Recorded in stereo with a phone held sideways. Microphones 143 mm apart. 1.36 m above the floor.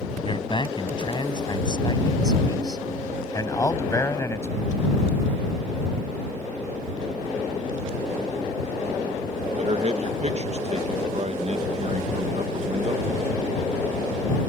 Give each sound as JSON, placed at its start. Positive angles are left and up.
{"t": 0.2, "sound": "a man speaking", "side_deg": 35}
{"t": 9.6, "sound": "a man speaking", "side_deg": -50}